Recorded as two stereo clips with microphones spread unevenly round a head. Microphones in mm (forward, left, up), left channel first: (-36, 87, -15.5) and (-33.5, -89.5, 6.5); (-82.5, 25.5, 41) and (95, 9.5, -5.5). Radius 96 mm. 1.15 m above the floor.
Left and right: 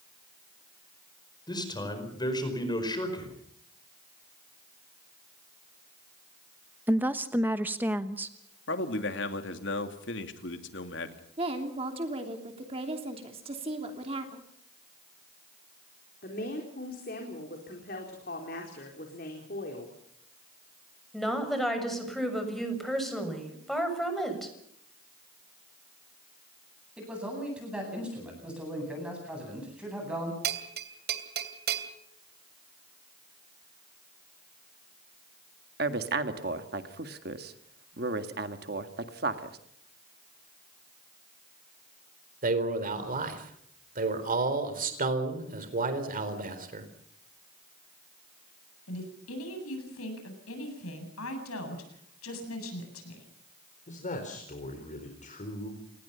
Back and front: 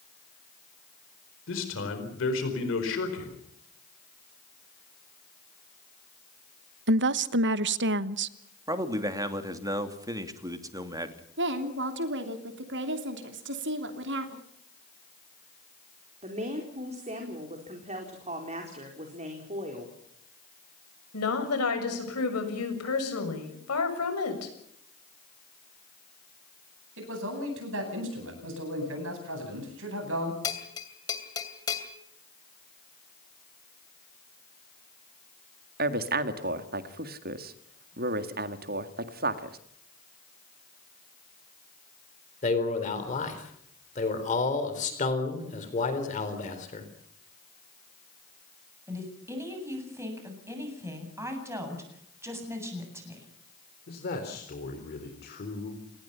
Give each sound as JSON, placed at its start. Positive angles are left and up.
{"t": 1.5, "sound": "a man speaking", "azimuth_deg": 160, "distance_m": 4.5}
{"t": 6.9, "sound": "a woman speaking", "azimuth_deg": -5, "distance_m": 1.1}
{"t": 8.7, "sound": "a man speaking", "azimuth_deg": 65, "distance_m": 2.5}
{"t": 11.4, "sound": "a woman speaking", "azimuth_deg": -25, "distance_m": 3.0}
{"t": 16.2, "sound": "a woman speaking", "azimuth_deg": 45, "distance_m": 4.0}
{"t": 21.1, "sound": "a woman speaking", "azimuth_deg": 180, "distance_m": 7.0}
{"t": 27.0, "sound": "a man speaking", "azimuth_deg": -5, "distance_m": 9.5}
{"t": 30.4, "sound": "a bell", "azimuth_deg": -115, "distance_m": 2.5}
{"t": 35.8, "sound": "a woman speaking", "azimuth_deg": -45, "distance_m": 1.9}
{"t": 42.4, "sound": "a man speaking", "azimuth_deg": -130, "distance_m": 4.0}
{"t": 48.9, "sound": "a woman speaking", "azimuth_deg": 70, "distance_m": 8.0}
{"t": 53.9, "sound": "a man speaking", "azimuth_deg": 140, "distance_m": 4.0}